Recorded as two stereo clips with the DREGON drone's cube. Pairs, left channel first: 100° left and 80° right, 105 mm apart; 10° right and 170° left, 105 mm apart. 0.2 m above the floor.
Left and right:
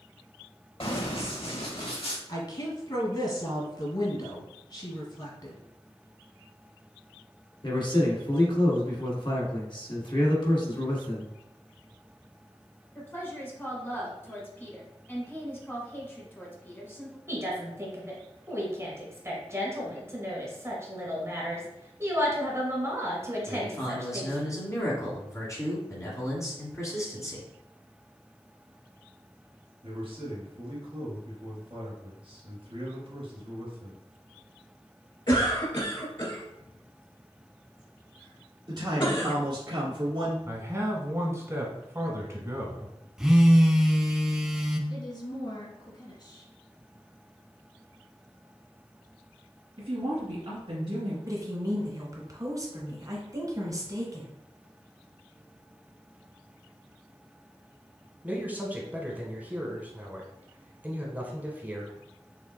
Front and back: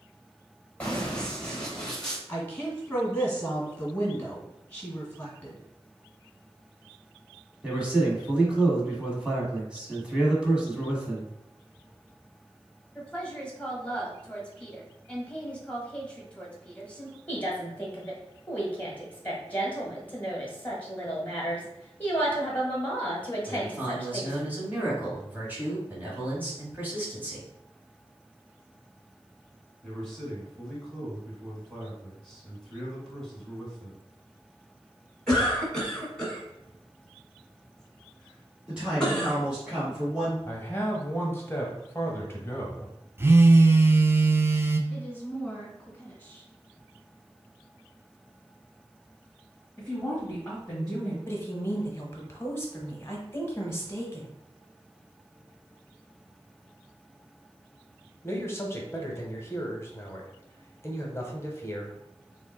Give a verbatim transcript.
I can't throw this out the window, she reflected. They were sitting fully clothed before the fireplace, and three other persons were with them. The pleasure is called love towards Peter, and pain is called hatred towards Peter. Simply he doesn't think of it. We can't expect gentlemen to notice such little matters. You ought to have a mamma to attend to such things. Was known as a miracle of virtue, benevolence, and persistency. They were sitting fully clothed before the fireplace, and three other persons were with them. The time had almost come for one. I have one step farther to go. It is more Kopenish. If you want to be up and doing. But if you mean that he'll propose for me, I think you're mistaken. Know your subject better than your hearers, Mauer, and you have nothing to fear.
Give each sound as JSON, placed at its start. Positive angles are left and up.
{"t": 0.8, "sound": "running footsteps", "azimuth_deg": 65, "distance_m": 1.3}
{"t": 2.3, "sound": "a woman speaking", "azimuth_deg": 65, "distance_m": 1.9}
{"t": 7.6, "sound": "a man speaking", "azimuth_deg": 90, "distance_m": 1.6}
{"t": 12.9, "sound": "a woman speaking", "azimuth_deg": 55, "distance_m": 1.3}
{"t": 17.3, "sound": "a woman speaking", "azimuth_deg": -65, "distance_m": 1.4}
{"t": 23.5, "sound": "a man speaking", "azimuth_deg": 115, "distance_m": 1.8}
{"t": 29.8, "sound": "a man speaking", "azimuth_deg": -95, "distance_m": 2.0}
{"t": 35.3, "sound": "a cough", "azimuth_deg": 70, "distance_m": 1.7}
{"t": 38.7, "sound": "a man speaking", "azimuth_deg": -115, "distance_m": 1.9}
{"t": 40.5, "sound": "a man speaking", "azimuth_deg": -55, "distance_m": 1.3}
{"t": 43.2, "sound": "a phone buzzing", "azimuth_deg": -160, "distance_m": 0.5}
{"t": 44.9, "sound": "a woman speaking", "azimuth_deg": 65, "distance_m": 2.0}
{"t": 49.8, "sound": "a woman speaking", "azimuth_deg": -85, "distance_m": 2.0}
{"t": 51.3, "sound": "a woman speaking", "azimuth_deg": -60, "distance_m": 1.2}
{"t": 58.2, "sound": "a man speaking", "azimuth_deg": -30, "distance_m": 1.0}